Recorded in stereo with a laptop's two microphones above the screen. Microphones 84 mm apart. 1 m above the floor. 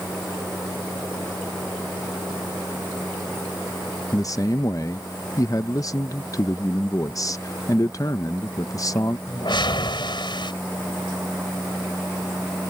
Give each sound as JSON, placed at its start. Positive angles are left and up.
{"t": 4.1, "sound": "a man speaking", "side_deg": 45}
{"t": 9.3, "sound": "a whoosh", "side_deg": 70}